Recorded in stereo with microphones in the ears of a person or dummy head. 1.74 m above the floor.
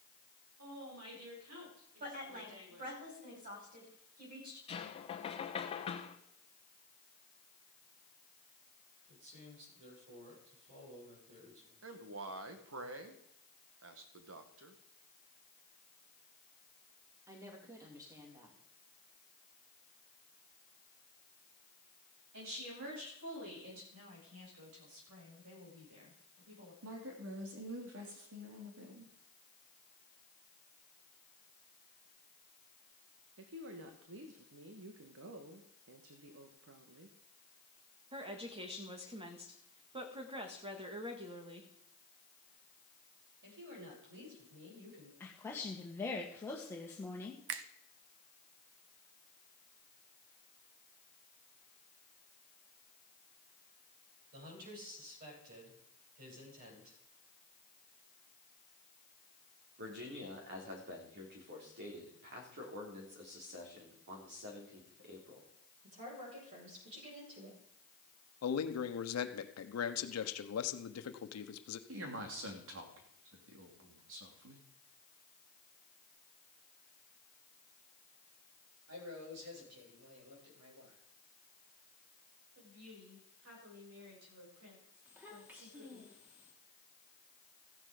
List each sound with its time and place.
0.6 s a woman speaking: 85° right, 6.5 m
2.0 s a woman speaking: 50° right (ahead or behind), 6 m
4.7 s knocking: 30° left (ahead or behind), 1.2 m
9.1 s a man speaking: 65° right (ahead or behind), 7.5 m
11.8 s a man speaking: 70° right (ahead or behind), 1.7 m
17.3 s a woman speaking: 15° right (ahead or behind), 3 m
22.3 s a woman speaking: 70° right (ahead or behind), 9.5 m
23.9 s a woman speaking: 80° right, 6.5 m
26.8 s a woman speaking: 70° right (ahead or behind), 2.5 m
33.4 s a woman speaking: 60° right (ahead or behind), 1.2 m
38.1 s a woman speaking: 30° right (ahead or behind), 2.0 m
43.4 s a woman speaking: 65° right (ahead or behind), 8 m
45.2 s a woman speaking: 15° left (ahead or behind), 1.8 m
47.5 s a finger snap: 60° right (ahead or behind), 0.8 m
54.3 s a man speaking: 50° right (ahead or behind), 8 m
59.8 s a man speaking: 55° right (ahead or behind), 3.5 m
65.8 s a woman speaking: 40° right (ahead or behind), 6.5 m
68.4 s a man speaking: 85° left, 1.2 m
71.9 s a man speaking: 70° right (ahead or behind), 3 m
78.9 s a man speaking: 85° right, 8 m
82.5 s a woman speaking: 80° right, 8.5 m
85.0 s a child speaking: 10° right (ahead or behind), 3.5 m